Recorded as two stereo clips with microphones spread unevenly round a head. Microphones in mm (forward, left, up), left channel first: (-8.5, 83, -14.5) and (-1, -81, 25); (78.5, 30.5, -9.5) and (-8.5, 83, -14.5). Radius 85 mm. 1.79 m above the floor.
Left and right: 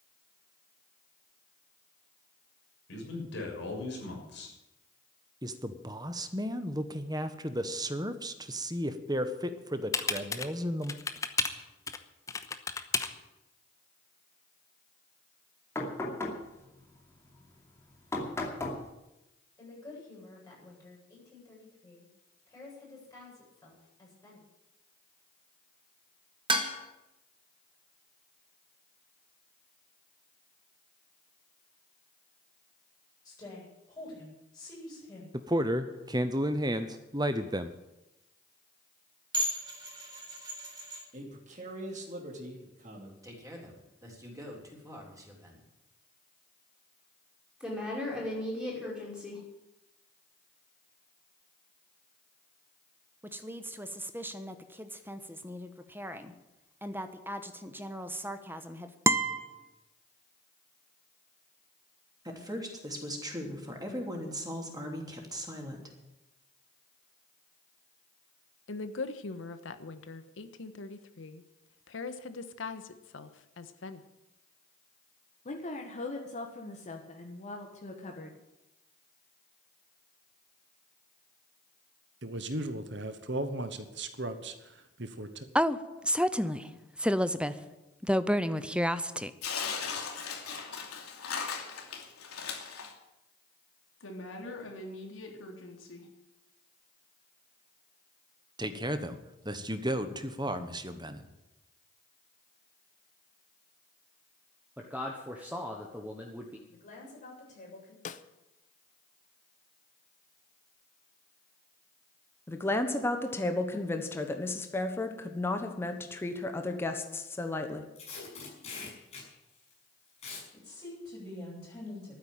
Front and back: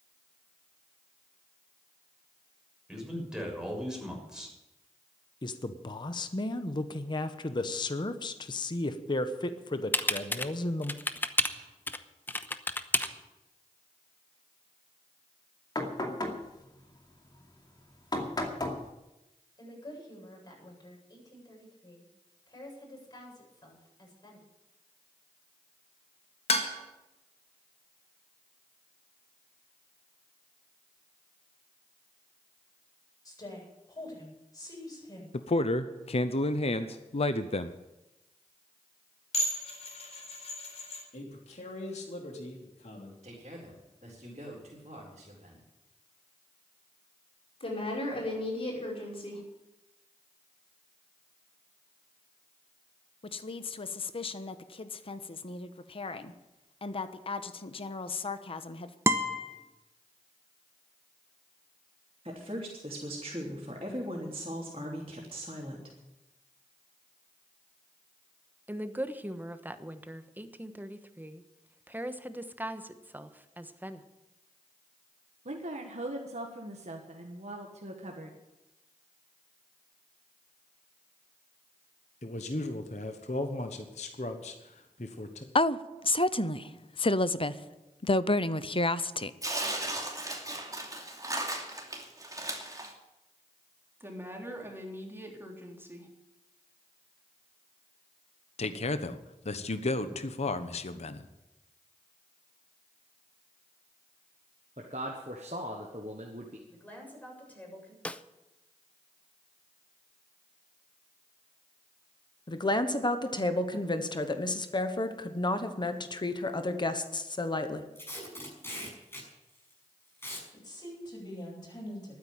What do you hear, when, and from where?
2.9 s a man speaking: 65° left, 6.5 m
5.4 s a man speaking: 45° right, 0.8 m
9.9 s typing on a keyboard: 15° left, 0.9 m
15.8 s knocking: 10° left, 2.5 m
19.6 s a woman speaking: 20° left, 8 m
26.5 s dishes clattering: 35° right, 1.7 m
33.2 s a woman speaking: 25° left, 9 m
35.3 s a man speaking: 30° right, 0.6 m
39.3 s dishes clattering: 25° right, 4 m
41.1 s a man speaking: 45° right, 3 m
43.2 s a man speaking: 160° right, 4 m
47.6 s a woman speaking: 5° right, 6 m
53.2 s a woman speaking: 20° right, 1.1 m
59.1 s a guitar: 145° right, 0.9 m
62.2 s a woman speaking: 155° right, 3 m
68.7 s a woman speaking: 75° left, 1.3 m
75.5 s a woman speaking: 145° left, 1.7 m
82.2 s a man speaking: 70° right, 1.2 m
85.5 s a woman speaking: 10° right, 0.6 m
89.4 s tearing paper: 95° left, 2.5 m
94.0 s a woman speaking: 80° left, 4 m
98.6 s a man speaking: 25° right, 1.1 m
104.8 s a man speaking: 170° right, 1.3 m
106.7 s a woman speaking: 40° left, 7 m
108.0 s a snare drum: 40° left, 0.7 m
112.5 s a woman speaking: 15° left, 1.2 m
118.0 s tape being pulled: 35° left, 6.5 m
120.5 s a woman speaking: 20° left, 9 m